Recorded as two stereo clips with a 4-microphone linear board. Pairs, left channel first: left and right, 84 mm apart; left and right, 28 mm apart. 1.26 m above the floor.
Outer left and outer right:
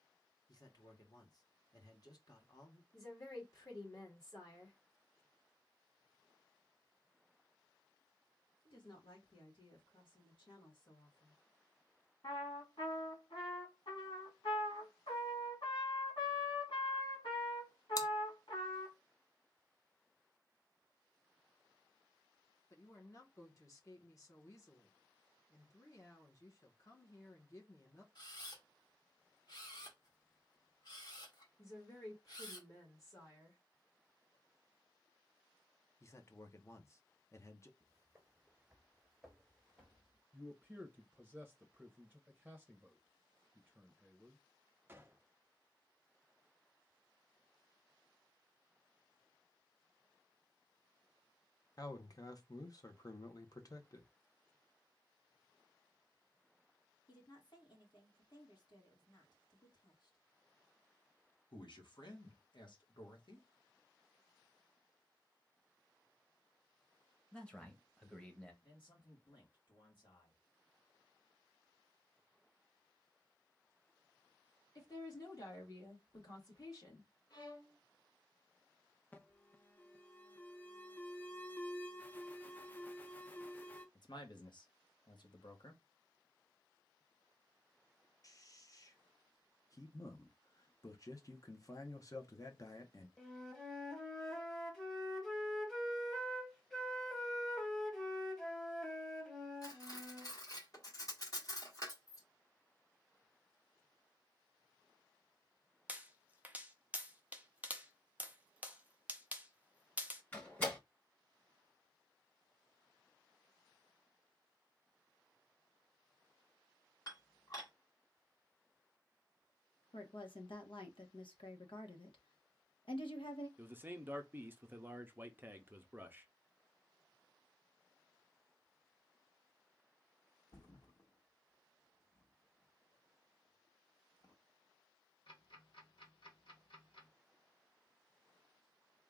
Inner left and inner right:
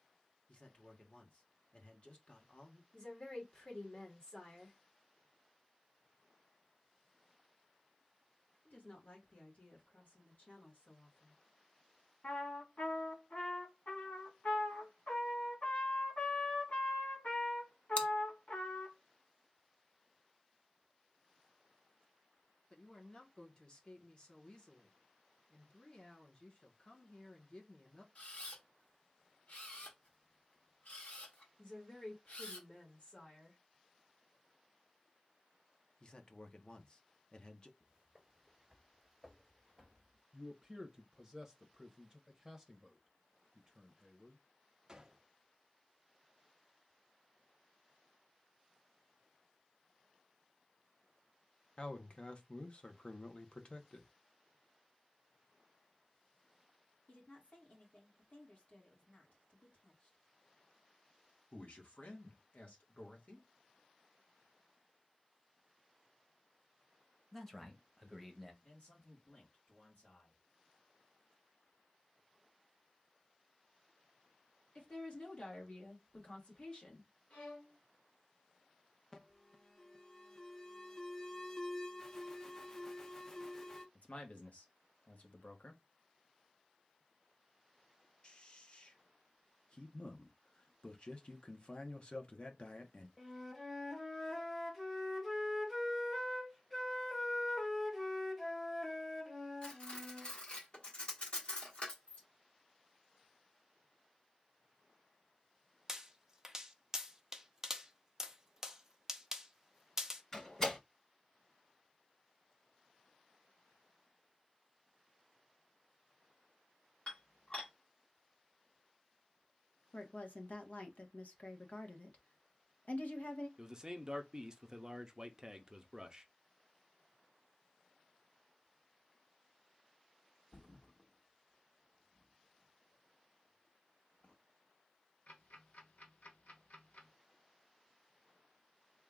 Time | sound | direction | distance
0.5 | a man speaking | 50° left (ahead or behind) | 1.0 m
2.9 | a woman speaking | 45° left (ahead or behind) | 2 m
8.7 | a woman speaking | 70° left (ahead or behind) | 1.6 m
12.2 | a trumpet | 80° left | 1.8 m
18.0 | chewing | 45° left (ahead or behind) | 0.7 m
22.7 | a woman speaking | 40° left (ahead or behind) | 1.2 m
28.1 | a camera shutter | 55° left (ahead or behind) | 1.4 m
31.6 | a woman speaking | 40° left (ahead or behind) | 2 m
36.0 | a man speaking | 35° left (ahead or behind) | 0.8 m
37.8 | footsteps | 30° right (ahead or behind) | 1.4 m
40.3 | a man speaking | 10° right (ahead or behind) | 0.7 m
44.9 | a gunshot | 25° right (ahead or behind) | 0.6 m
51.8 | a man speaking | 45° left (ahead or behind) | 0.9 m
57.1 | a woman speaking | 55° left (ahead or behind) | 2 m
61.5 | a man speaking | 65° left (ahead or behind) | 1.6 m
67.3 | a man speaking | 15° left (ahead or behind) | 1.1 m
68.6 | a man speaking | 70° left (ahead or behind) | 2 m
74.8 | a woman speaking | 50° left (ahead or behind) | 1.9 m
77.3 | a violin | 55° left (ahead or behind) | 1.9 m
79.1 | an alarm | 20° left (ahead or behind) | 0.6 m
84.0 | a man speaking | 65° left (ahead or behind) | 1.2 m
88.2 | a man speaking | 45° left (ahead or behind) | 0.9 m
93.2 | a flute | 5° left (ahead or behind) | 1.1 m
99.6 | cutlery clinking | 45° left (ahead or behind) | 1.7 m
105.9 | a pop | 20° right (ahead or behind) | 0.6 m
110.3 | a door slam | 20° left (ahead or behind) | 1.8 m
117.1 | dishes clattering | 50° left (ahead or behind) | 1.9 m
119.9 | a woman speaking | 85° left | 1.0 m
123.6 | a man speaking | 25° right (ahead or behind) | 0.6 m
130.5 | a thud | 50° left (ahead or behind) | 1.2 m
135.3 | ticking | 75° left (ahead or behind) | 1.2 m